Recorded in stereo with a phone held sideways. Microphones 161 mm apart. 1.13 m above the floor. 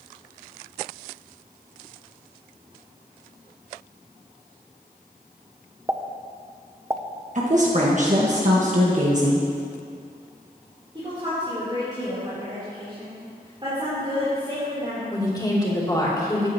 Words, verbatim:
At this branch, Zeb stops stargazing. People talk to you a great deal about your education, but it's not good and safe for them. When he came to the bar, he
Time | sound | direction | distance
5.9 | a pop | 20° right (ahead or behind) | 0.6 m
7.3 | a woman speaking | 50° right (ahead or behind) | 1.4 m
10.9 | a woman speaking | 30° right (ahead or behind) | 3.5 m
15.1 | a woman speaking | 25° left (ahead or behind) | 3 m